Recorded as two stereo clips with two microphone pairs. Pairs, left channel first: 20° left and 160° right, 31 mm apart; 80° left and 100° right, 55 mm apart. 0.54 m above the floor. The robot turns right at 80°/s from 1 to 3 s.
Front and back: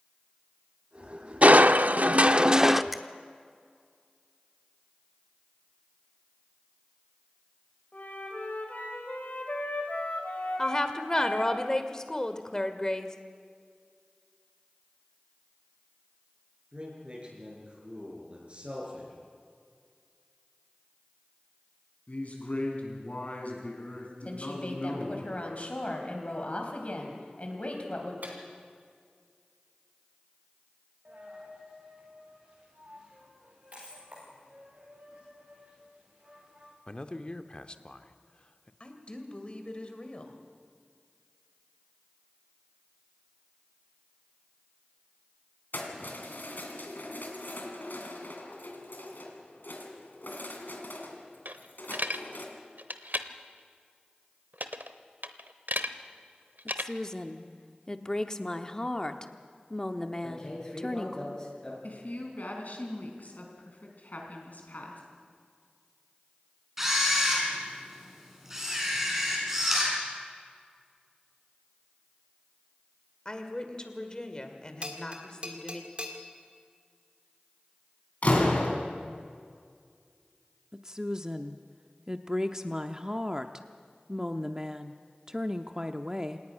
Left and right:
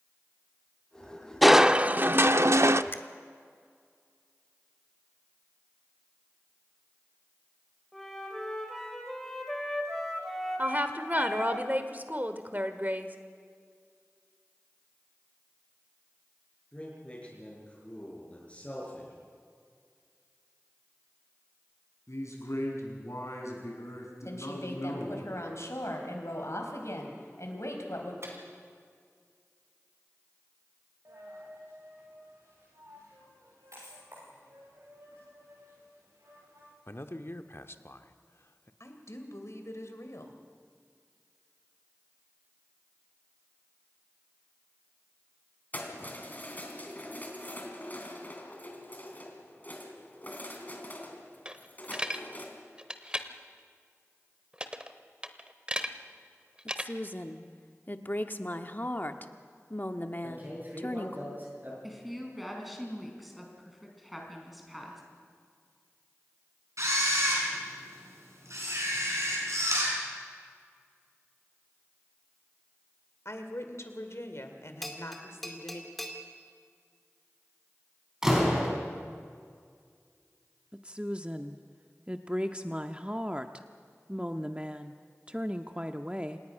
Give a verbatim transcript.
I'll have to run or I'll be late for school, declared Grace. Drink makes men cruel and selfish. These great and wise of the earth did Then she not bade know. them put her on shore and row off again, and wait what would... Another year passed by. I do believe it is real. Susan, it breaks my heart, moaned the man, turning close. A few ravishing weeks of perfect happiness passed. I have written to Virginia and have not received any. But Susan, it breaks my heart, moaned the man, turning quite away.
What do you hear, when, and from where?
1.4 s crushing: 170° left, 0.5 m; by 2.8 s 80° right, 0.5 m
2.9 s a finger snap: 115° left, 1.0 m; by 3.0 s 120° left, 1.0 m
7.9 s a flute: 5° right, 3 m
10.6 s a woman speaking: 45° right, 1.4 m
16.7 s a man speaking: 145° left, 7 m
22.1 s a man speaking: 60° left, 5 m
24.2 s a woman speaking: 65° left, 4 m
28.2 s a microwave: 130° right, 3.5 m
31.1 s a dropped coin: 110° right, 9.5 m
36.9 s a man speaking: 70° left, 1.0 m
38.8 s a woman speaking: 75° left, 2.5 m
45.7 s keys jangling: 25° left, 3 m
51.5 s a dropped coin: 170° right, 1.0 m
56.6 s a woman speaking: 80° left, 1.0 m
60.2 s a man speaking: 45° right, 7 m
61.8 s a woman speaking: 10° right, 4.5 m
66.8 s a camera shutter: 80° right, 6 m
73.2 s a woman speaking: 80° left, 2 m
74.8 s a bell: 165° left, 1.8 m
78.2 s a door slam: 20° right, 4 m
80.7 s a woman speaking: 130° right, 0.7 m